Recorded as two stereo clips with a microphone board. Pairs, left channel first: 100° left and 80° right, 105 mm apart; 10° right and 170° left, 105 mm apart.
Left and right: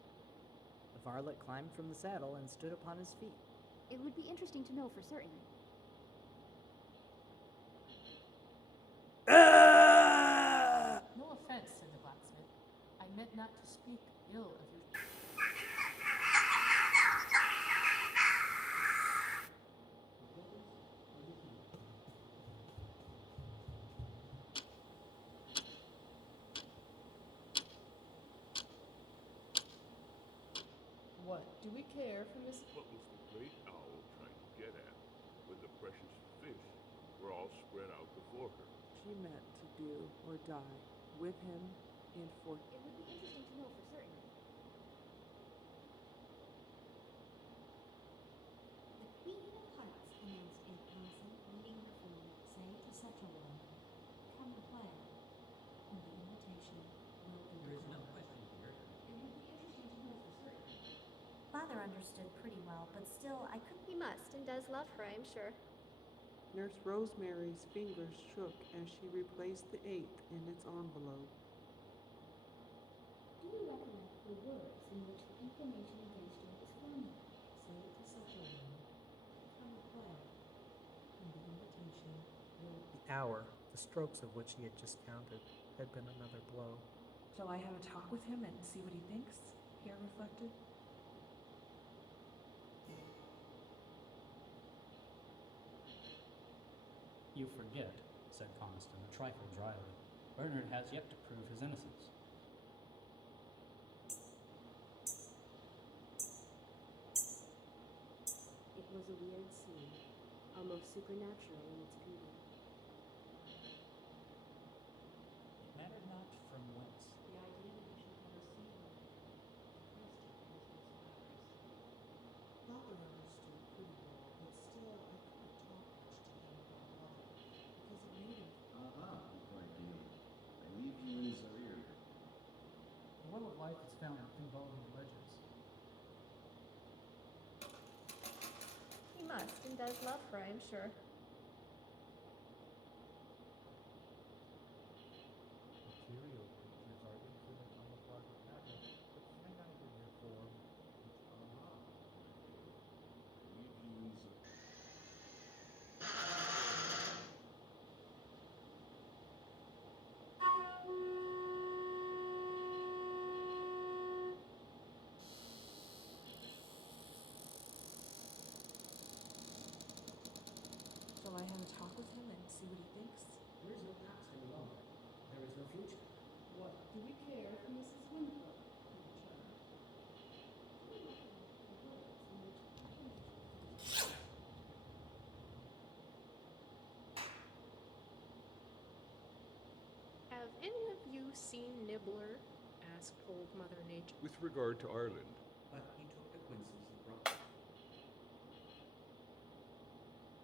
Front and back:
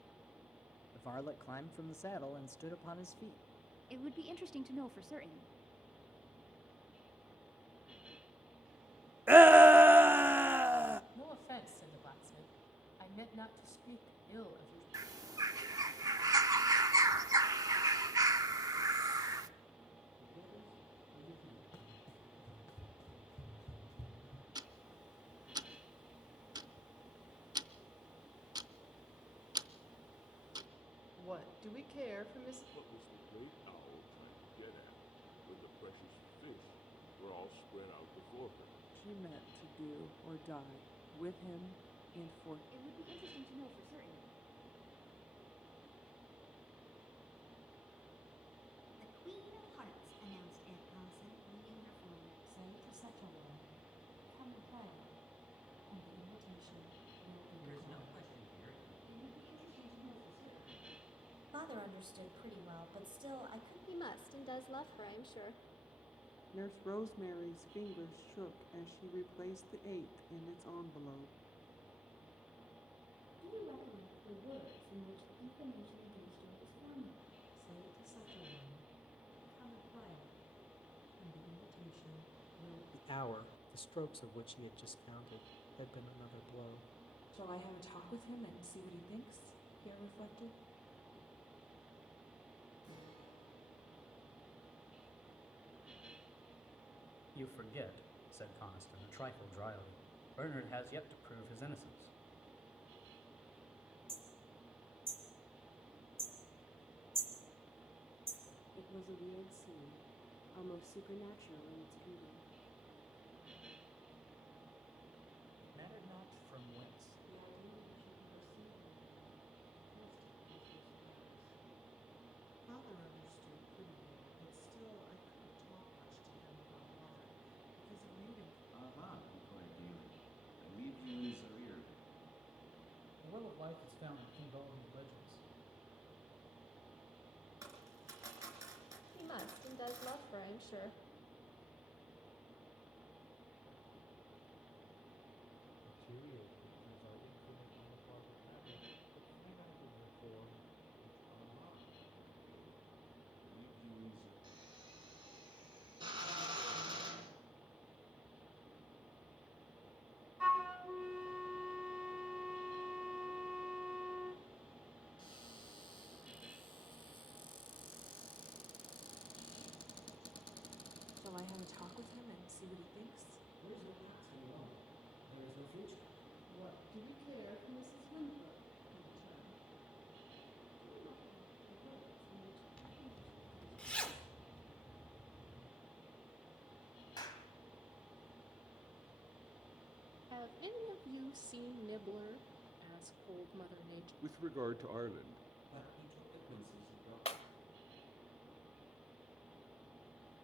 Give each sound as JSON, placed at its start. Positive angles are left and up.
{"t": 0.9, "sound": "a man speaking", "azimuth_deg": -40, "distance_m": 0.8}
{"t": 3.9, "sound": "a woman speaking", "azimuth_deg": 90, "distance_m": 0.7}
{"t": 9.3, "sound": "a shout", "azimuth_deg": 130, "distance_m": 0.7}
{"t": 11.2, "sound": "a woman speaking", "azimuth_deg": 50, "distance_m": 2.5}
{"t": 14.9, "sound": "a bird", "azimuth_deg": -165, "distance_m": 0.7}
{"t": 20.2, "sound": "a man speaking", "azimuth_deg": 145, "distance_m": 9.0}
{"t": 21.7, "sound": "running footsteps", "azimuth_deg": -75, "distance_m": 5.5}
{"t": 24.6, "sound": "ticking", "azimuth_deg": 125, "distance_m": 0.6}
{"t": 31.2, "sound": "a woman speaking", "azimuth_deg": 90, "distance_m": 2.0}
{"t": 32.7, "sound": "a man speaking", "azimuth_deg": -10, "distance_m": 1.0}
{"t": 39.0, "sound": "a woman speaking", "azimuth_deg": -50, "distance_m": 0.8}
{"t": 42.7, "sound": "a woman speaking", "azimuth_deg": -125, "distance_m": 1.2}
{"t": 49.0, "sound": "a woman speaking", "azimuth_deg": -105, "distance_m": 5.0}
{"t": 52.5, "sound": "a woman speaking", "azimuth_deg": 125, "distance_m": 4.5}
{"t": 57.6, "sound": "a man speaking", "azimuth_deg": 75, "distance_m": 5.0}
{"t": 59.1, "sound": "a woman speaking", "azimuth_deg": 160, "distance_m": 8.5}
{"t": 61.5, "sound": "a woman speaking", "azimuth_deg": -150, "distance_m": 3.0}
{"t": 63.9, "sound": "a woman speaking", "azimuth_deg": 10, "distance_m": 1.5}
{"t": 66.5, "sound": "a woman speaking", "azimuth_deg": 15, "distance_m": 1.4}
{"t": 73.4, "sound": "a woman speaking", "azimuth_deg": 125, "distance_m": 6.5}
{"t": 77.6, "sound": "a woman speaking", "azimuth_deg": 85, "distance_m": 7.5}
{"t": 82.9, "sound": "a man speaking", "azimuth_deg": -15, "distance_m": 1.2}
{"t": 87.3, "sound": "a woman speaking", "azimuth_deg": 25, "distance_m": 2.0}
{"t": 92.8, "sound": "a guitar", "azimuth_deg": 125, "distance_m": 10.0}
{"t": 97.3, "sound": "a man speaking", "azimuth_deg": -75, "distance_m": 2.0}
{"t": 104.1, "sound": "hammering", "azimuth_deg": -165, "distance_m": 3.5}
{"t": 108.8, "sound": "a woman speaking", "azimuth_deg": -50, "distance_m": 1.0}
{"t": 115.6, "sound": "a man speaking", "azimuth_deg": 125, "distance_m": 2.5}
{"t": 117.3, "sound": "a woman speaking", "azimuth_deg": -160, "distance_m": 8.5}
{"t": 122.7, "sound": "a woman speaking", "azimuth_deg": 75, "distance_m": 7.0}
{"t": 128.7, "sound": "a man speaking", "azimuth_deg": 60, "distance_m": 4.5}
{"t": 133.2, "sound": "a man speaking", "azimuth_deg": 145, "distance_m": 2.0}
{"t": 137.6, "sound": "a dropped coin", "azimuth_deg": 110, "distance_m": 3.0}
{"t": 139.2, "sound": "a woman speaking", "azimuth_deg": 35, "distance_m": 2.0}
{"t": 145.8, "sound": "a man speaking", "azimuth_deg": -30, "distance_m": 1.9}
{"t": 151.3, "sound": "a man speaking", "azimuth_deg": 140, "distance_m": 5.5}
{"t": 154.4, "sound": "a drill", "azimuth_deg": -150, "distance_m": 4.0}
{"t": 160.4, "sound": "a flute", "azimuth_deg": -110, "distance_m": 1.0}
{"t": 165.2, "sound": "a cupboard door", "azimuth_deg": -50, "distance_m": 4.0}
{"t": 171.2, "sound": "a woman speaking", "azimuth_deg": 125, "distance_m": 1.8}
{"t": 173.6, "sound": "a man speaking", "azimuth_deg": 160, "distance_m": 8.5}
{"t": 176.5, "sound": "a woman speaking", "azimuth_deg": 120, "distance_m": 8.5}
{"t": 180.8, "sound": "a woman speaking", "azimuth_deg": 130, "distance_m": 5.5}
{"t": 182.8, "sound": "a zipper", "azimuth_deg": -85, "distance_m": 2.0}
{"t": 187.2, "sound": "a clap", "azimuth_deg": -60, "distance_m": 2.5}
{"t": 190.3, "sound": "a woman speaking", "azimuth_deg": -175, "distance_m": 1.2}
{"t": 194.2, "sound": "a man speaking", "azimuth_deg": -170, "distance_m": 0.8}
{"t": 195.7, "sound": "a man speaking", "azimuth_deg": -160, "distance_m": 10.0}
{"t": 197.2, "sound": "breaking glass", "azimuth_deg": 5, "distance_m": 1.2}